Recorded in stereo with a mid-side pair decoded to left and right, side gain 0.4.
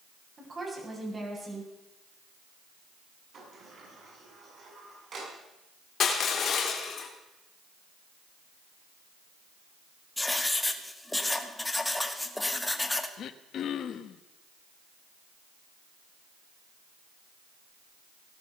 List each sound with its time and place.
0.4 s a woman speaking: 30° right, 8.5 m
3.3 s a sliding door: 55° right, 7 m
6.0 s crushing: 65° left, 3 m
10.2 s writing: 15° left, 2.0 m
13.2 s throat clearing: 70° left, 1.0 m